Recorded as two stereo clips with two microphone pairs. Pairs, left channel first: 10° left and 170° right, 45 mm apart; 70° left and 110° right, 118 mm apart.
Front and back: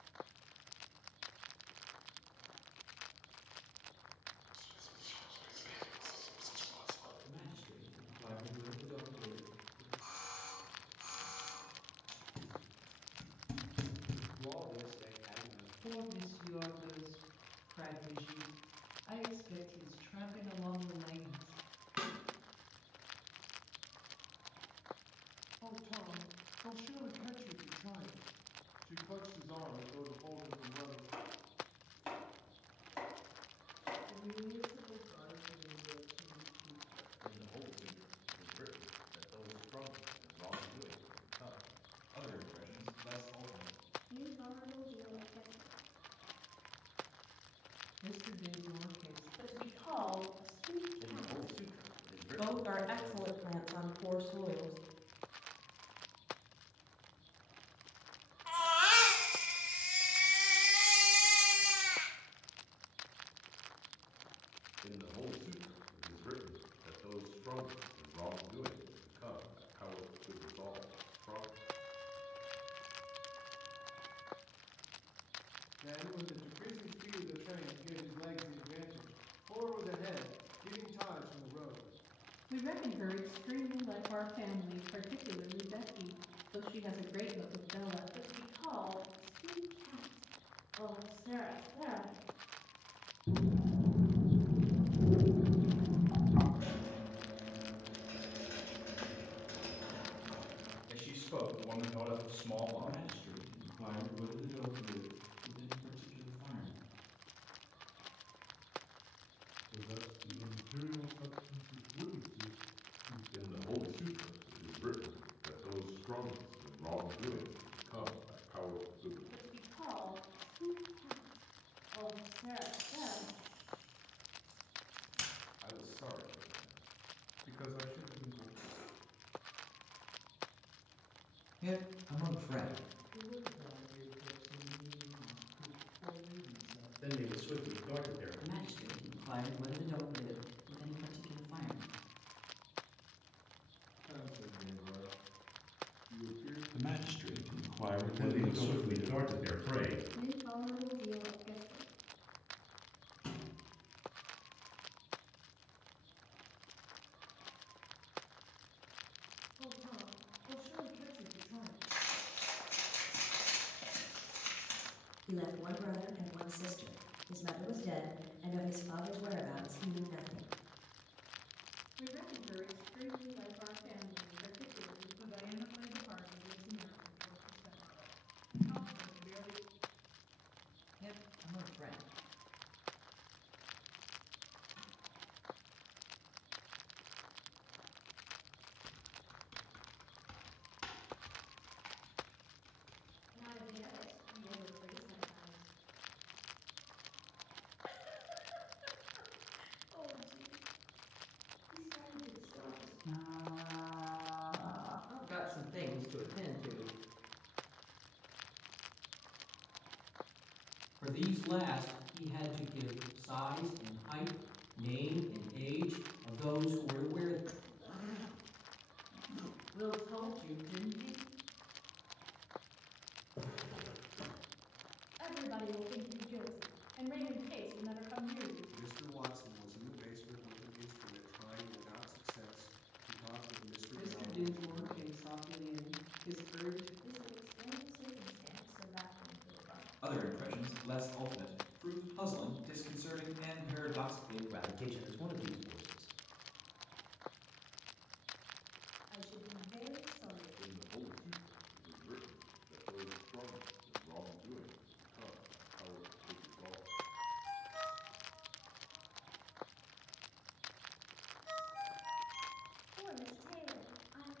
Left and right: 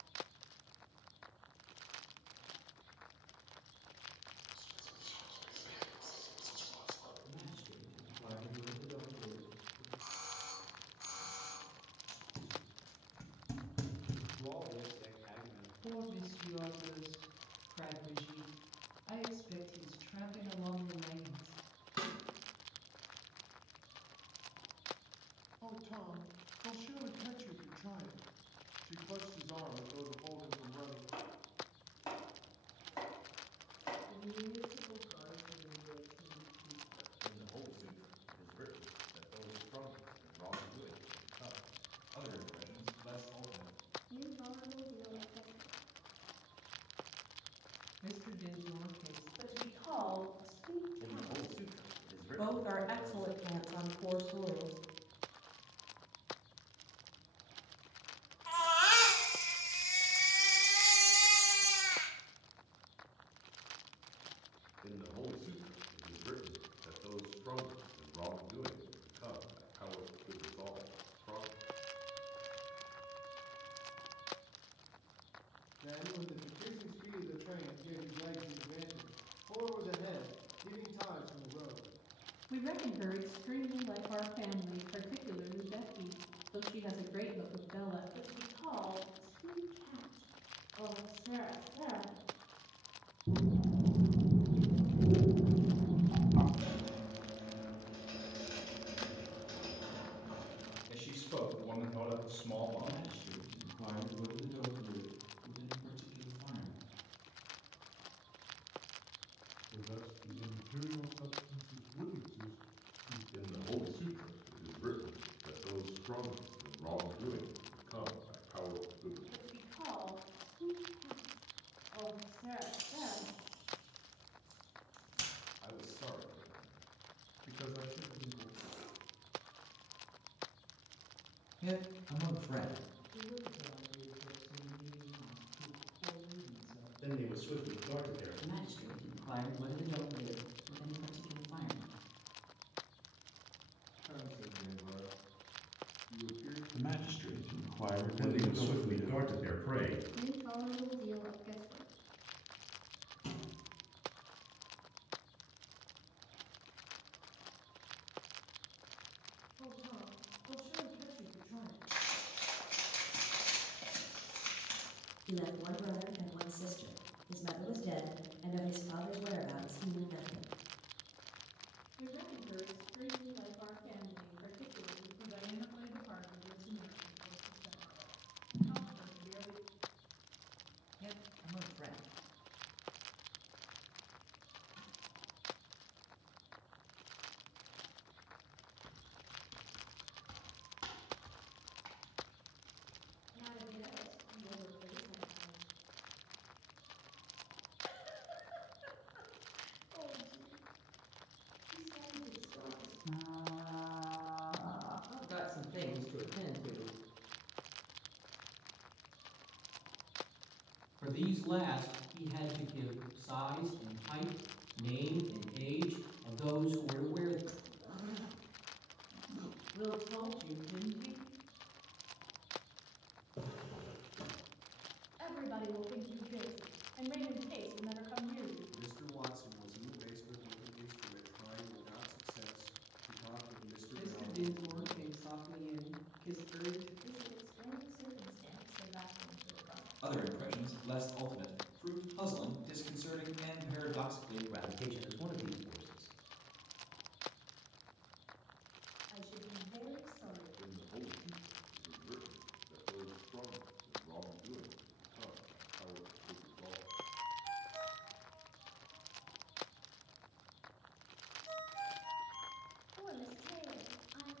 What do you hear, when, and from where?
4.5 s whispering: 85° left, 1.4 m
7.2 s a man speaking: 90° left, 3 m
10.0 s a doorbell: 80° left, 2.5 m
12.1 s tape being pulled: 50° left, 0.9 m
14.4 s a man speaking: 40° right, 1.4 m
15.8 s a woman speaking: 45° left, 2.5 m
22.0 s a snare drum: 120° left, 1.3 m
25.6 s a man speaking: 30° right, 1.0 m
31.1 s chopping: 75° left, 1.8 m
34.1 s a woman speaking: 105° left, 2 m
37.2 s a man speaking: 40° left, 1.2 m
40.5 s a snare drum: 165° right, 0.7 m
42.1 s a man speaking: 30° left, 1.7 m
44.1 s a woman speaking: 15° left, 1.9 m
48.0 s a woman speaking: 170° left, 1.2 m
49.4 s a woman speaking: 120° right, 1.6 m
51.0 s a man speaking: 35° left, 1.0 m
52.4 s a woman speaking: 30° left, 1.1 m
58.5 s a baby crying: 130° left, 1.0 m
64.8 s a man speaking: 175° right, 1.1 m
71.5 s a trumpet: 105° left, 2.5 m
75.8 s a man speaking: 70° left, 1.4 m
82.5 s a woman speaking: 20° left, 1.8 m
88.1 s a woman speaking: 85° left, 3.5 m
93.3 s breathing: 90° right, 1.2 m
96.5 s a squeak: 20° left, 1.5 m
100.9 s a man speaking: 60° left, 3 m
102.8 s a man speaking: 80° left, 3 m
109.7 s a man speaking: 10° left, 2 m
113.3 s a man speaking: 100° left, 1.3 m
119.3 s a woman speaking: 45° right, 1.3 m
122.6 s tape being pulled: 65° right, 1.4 m
125.6 s a man speaking: 35° left, 1.2 m
128.6 s cutlery clinking: 30° right, 1.6 m
131.6 s a man speaking: 105° left, 2.5 m
133.1 s a woman speaking: 105° left, 1.7 m
137.0 s a man speaking: 90° left, 3.5 m
138.4 s a man speaking: 85° left, 1.9 m
144.0 s a man speaking: 10° left, 1.8 m
146.7 s a man speaking: 115° left, 1.0 m
148.2 s a man speaking: 130° left, 2 m
150.2 s a woman speaking: 30° right, 1.9 m
153.2 s a thud: 75° left, 0.9 m
159.6 s a man speaking: 100° left, 2 m
161.9 s crumpling: 5° right, 1.6 m
165.3 s a woman speaking: 95° left, 2 m
172.0 s a woman speaking: 110° left, 3.5 m
175.2 s a woman speaking: 20° left, 2 m
178.5 s a thud: 15° right, 0.5 m
181.0 s a man speaking: 165° left, 1.1 m
184.8 s a snare drum: 10° right, 2.5 m
188.8 s typing on a keyboard: 60° right, 0.9 m
193.3 s a woman speaking: 95° left, 2.5 m
197.8 s a giggle: 140° left, 1.0 m
201.7 s a woman speaking: 95° left, 3 m
203.1 s frying: 30° left, 0.8 m
205.1 s a woman speaking: 110° left, 2.5 m
211.0 s a man speaking: 40° right, 1.7 m
217.5 s a zipper: 60° right, 0.6 m
219.7 s a woman speaking: 40° left, 2 m
223.4 s a drawer: 50° left, 1.4 m
225.2 s a woman speaking: 170° right, 1.5 m
228.7 s a man speaking: 95° left, 1.3 m
234.0 s a woman speaking: 40° right, 1.4 m
237.0 s a woman speaking: 5° left, 1.6 m
240.0 s a man speaking: 50° left, 2.5 m
244.5 s a man speaking: 170° right, 1.1 m
249.1 s a woman speaking: 95° right, 1.4 m
250.6 s a man speaking: 10° left, 1.5 m
256.9 s a ringtone: 110° left, 2.5 m
263.0 s a woman speaking: 80° left, 1.3 m